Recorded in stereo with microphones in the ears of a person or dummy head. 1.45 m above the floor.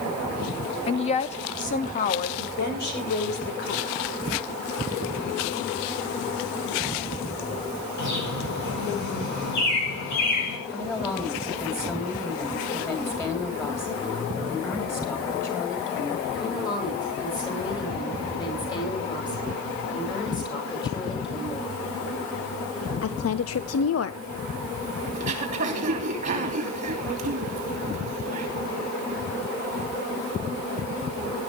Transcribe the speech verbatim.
And yet, somehow, then she raised the cup. How long has it been so many years since Daniel Dawson and Ernest Dawson, Charlie Kennedy? How long has it been so many years since Daniel Dawson and Ernest Dawson, Charlie Kennedy? I've planned a trip to New York.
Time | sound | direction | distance
0.9 | a woman speaking | 30° left (ahead or behind) | 1.3 m
2.6 | a woman speaking | 55° left (ahead or behind) | 5.5 m
8.0 | a bird | 65° left (ahead or behind) | 6 m
10.7 | a woman speaking | 20° left (ahead or behind) | 5.5 m
16.3 | a woman speaking | 30° left (ahead or behind) | 7 m
23.0 | a woman speaking | 75° left (ahead or behind) | 1.1 m
25.1 | throat clearing | 45° right (ahead or behind) | 3 m